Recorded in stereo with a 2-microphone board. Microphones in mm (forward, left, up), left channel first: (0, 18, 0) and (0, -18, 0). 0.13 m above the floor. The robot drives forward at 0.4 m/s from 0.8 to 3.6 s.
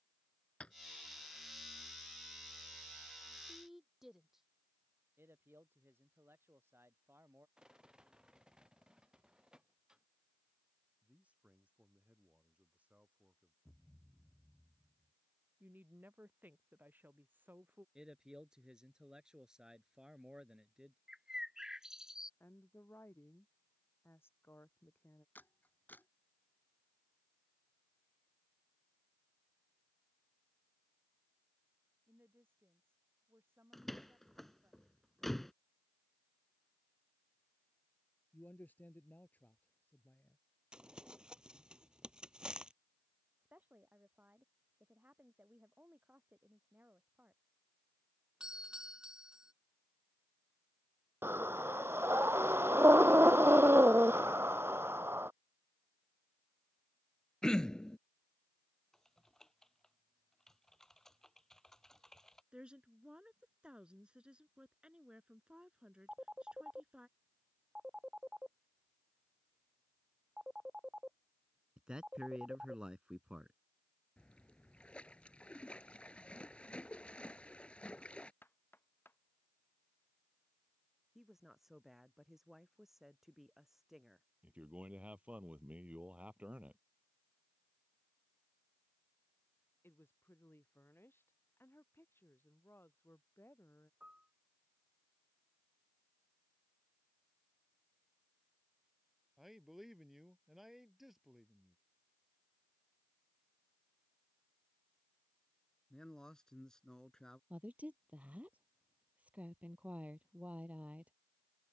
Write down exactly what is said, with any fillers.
He didn't. It appealed to his intellectual side far more. These springs form the headwaters of the South Fork of... You need never think that I shall be so full... It appealed to his intellectual side far more than it did... And the writing? Asked Garth mechanically. In the distance were some of the steps. You understand it now, Trot, said my aunt. Especially, I replied, if it happens that we have only crossed it in its narrowest part. There isn't one of the thousands that isn't worth anywhere from five hundred to twenty-five. At that period of her life, we part. He was not so bad, but his wife was said to be a stinger. If you're going to have fun with me, you'll have to earn it. It was prettily furnished, and her pictures and rugs were better. I ain't believing you, and I ain't disbelieving you. Men lost in the snow travel. Mother did that? Scrap inquired, wide-eyed.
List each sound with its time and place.
0.6 s tapping: 30° left (ahead or behind)
3.5 s a woman speaking: 10° right (ahead or behind)
5.2 s a man speaking: 70° right (ahead or behind)
7.6 s a rattle: 20° right (ahead or behind)
11.0 s a man speaking: 35° right (ahead or behind)
13.7 s a thud: 5° left (ahead or behind)
15.6 s a woman speaking: 50° right (ahead or behind)
17.9 s a man speaking: 20° right (ahead or behind)
21.1 s a bird: 15° right (ahead or behind)
22.4 s a woman speaking: 70° left (ahead or behind)
25.4 s a camera shutter: 50° left (ahead or behind)
32.1 s a woman speaking: 65° right (ahead or behind)
33.7 s a door slam: 5° left (ahead or behind)
38.3 s a man speaking: 45° left (ahead or behind)
40.7 s crumpling: 20° right (ahead or behind)
43.4 s a woman speaking: 45° right (ahead or behind)
48.4 s a doorbell: 20° right (ahead or behind)
51.2 s breathing: 80° right
57.4 s throat clearing: 20° left (ahead or behind)
58.9 s typing on a keyboard: 10° left (ahead or behind)
62.5 s a woman speaking: 25° right (ahead or behind)
66.1 s a phone ringing: 25° right (ahead or behind)
71.8 s a man speaking: 20° right (ahead or behind)
74.2 s a splash: 30° left (ahead or behind)
78.4 s knocking: 60° left (ahead or behind)
81.2 s a woman speaking: 5° right (ahead or behind)
84.4 s a man speaking: 35° right (ahead or behind)
89.8 s a woman speaking: 75° left (ahead or behind)
94.0 s a piano: 20° right (ahead or behind)
99.4 s a man speaking: 5° right (ahead or behind)
105.9 s a man speaking: 15° left (ahead or behind)
107.5 s a woman speaking: 35° right (ahead or behind)